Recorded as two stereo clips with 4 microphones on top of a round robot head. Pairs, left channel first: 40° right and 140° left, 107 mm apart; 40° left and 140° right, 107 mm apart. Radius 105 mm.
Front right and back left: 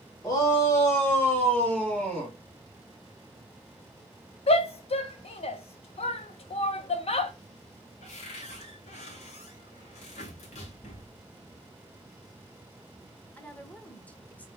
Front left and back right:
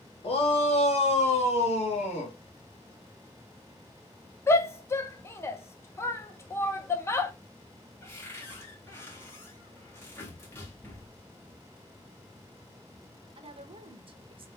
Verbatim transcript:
Oh! Mister Penis, turn toward the mountain. Another wound.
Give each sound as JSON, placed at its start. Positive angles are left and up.
{"t": 0.2, "sound": "a shout", "azimuth_deg": 25, "distance_m": 1.3}
{"t": 4.5, "sound": "a shout", "azimuth_deg": -25, "distance_m": 0.9}
{"t": 8.0, "sound": "a cupboard door", "azimuth_deg": -30, "distance_m": 1.1}
{"t": 13.4, "sound": "a woman speaking", "azimuth_deg": -115, "distance_m": 1.0}